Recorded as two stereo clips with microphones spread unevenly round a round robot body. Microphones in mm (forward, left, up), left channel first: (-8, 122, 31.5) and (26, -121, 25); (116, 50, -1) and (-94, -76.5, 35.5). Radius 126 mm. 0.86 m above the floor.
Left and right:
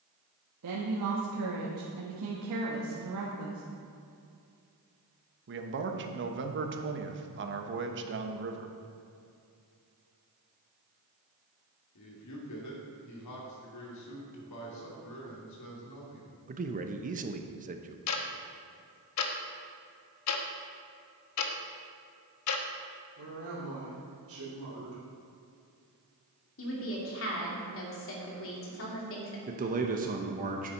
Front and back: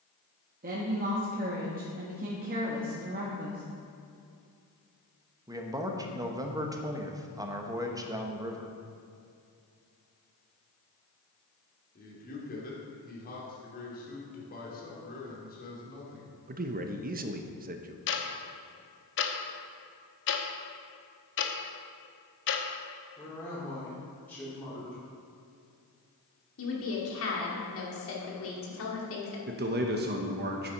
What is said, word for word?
Then he lost courage and became careless and reckless. We embarked November twentieth on our voyage down the river. If you get it, he hocks the gray suit to buy supper and spends nothing. Would be ready easily, said George. Turn around, boy. Shit muttered. He would be a cad, Noakes said quickly, to tell her things. It delayed us on the march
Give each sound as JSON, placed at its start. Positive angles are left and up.
{"t": 0.6, "sound": "a woman speaking", "azimuth_deg": -90, "distance_m": 1.3}
{"t": 5.5, "sound": "a man speaking", "azimuth_deg": -70, "distance_m": 1.1}
{"t": 11.9, "sound": "a man speaking", "azimuth_deg": 85, "distance_m": 2.5}
{"t": 16.5, "sound": "a man speaking", "azimuth_deg": -105, "distance_m": 0.7}
{"t": 18.1, "sound": "ticking", "azimuth_deg": 75, "distance_m": 1.0}
{"t": 23.2, "sound": "a woman speaking", "azimuth_deg": -50, "distance_m": 2.5}
{"t": 26.6, "sound": "a woman speaking", "azimuth_deg": 60, "distance_m": 2.5}
{"t": 29.5, "sound": "a man speaking", "azimuth_deg": -110, "distance_m": 0.9}